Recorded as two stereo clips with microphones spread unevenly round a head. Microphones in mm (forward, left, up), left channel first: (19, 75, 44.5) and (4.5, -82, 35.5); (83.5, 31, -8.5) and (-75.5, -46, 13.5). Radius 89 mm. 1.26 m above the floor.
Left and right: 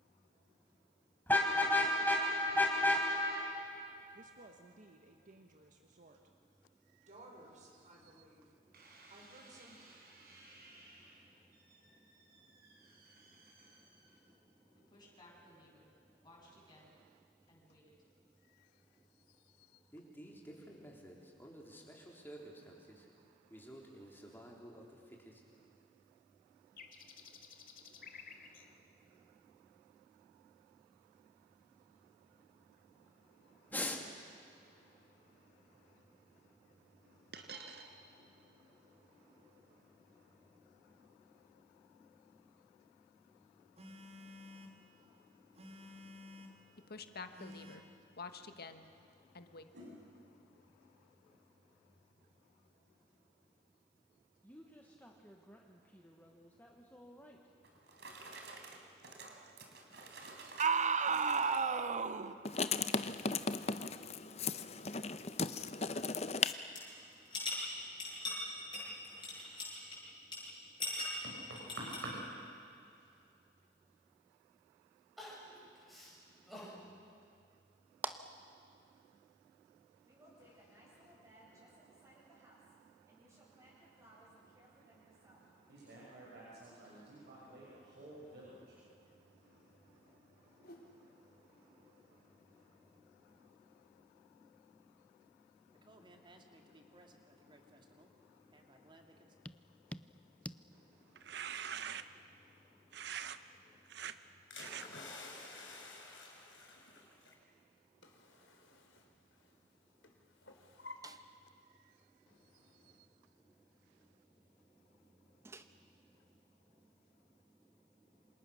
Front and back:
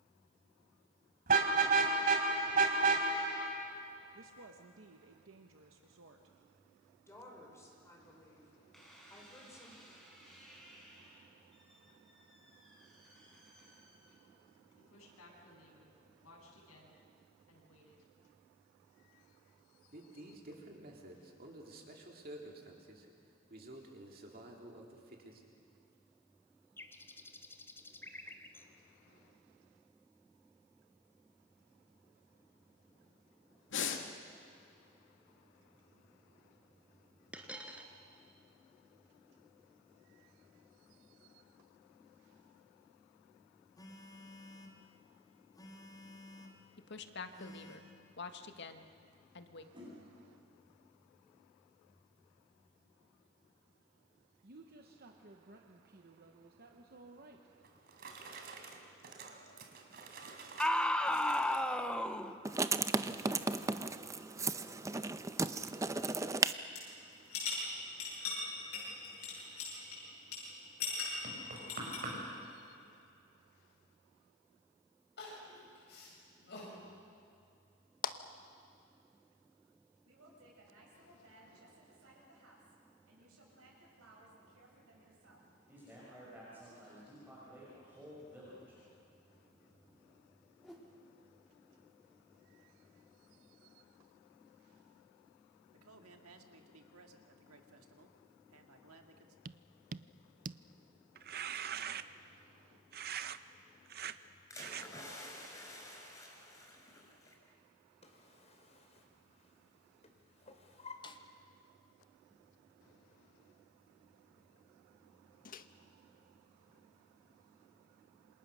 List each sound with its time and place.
1.3 s a car horn: 165° left, 3 m
4.2 s a woman speaking: 140° right, 1.2 m
7.1 s a woman speaking: 50° right, 5.5 m
8.7 s a squeak: 65° right, 5.5 m
14.8 s a woman speaking: 20° left, 8 m
19.9 s a man speaking: 165° left, 4 m
26.8 s a bird: 105° left, 1.4 m
33.7 s breathing: 5° left, 1.9 m
37.3 s a dropped coin: 75° right, 2 m
43.8 s a phone buzzing: 45° right, 3 m
46.8 s a woman speaking: 60° left, 1.4 m
49.7 s a whoosh: 90° right, 7.5 m
54.4 s a woman speaking: 165° left, 1.4 m
57.6 s a drawer: 125° right, 3 m
60.6 s a scream: 55° right, 1.1 m
62.5 s writing: 135° left, 0.6 m
66.8 s a rattle: 25° left, 9 m
71.2 s knocking: 110° right, 6.5 m
75.2 s crying: 5° right, 8.5 m
78.0 s a clap: 15° right, 1.0 m
80.0 s a woman speaking: 170° right, 8.5 m
85.7 s a man speaking: 75° right, 6 m
90.6 s a whoosh: 120° left, 3.5 m
95.7 s a man speaking: 160° right, 2.5 m
99.5 s tapping: 170° left, 0.5 m
101.2 s tearing paper: 120° right, 0.7 m
104.5 s a splash: 100° left, 6 m
108.0 s a drawer: 85° left, 2.5 m
111.0 s a snare drum: 30° right, 1.1 m
115.5 s a microwave: 20° right, 0.9 m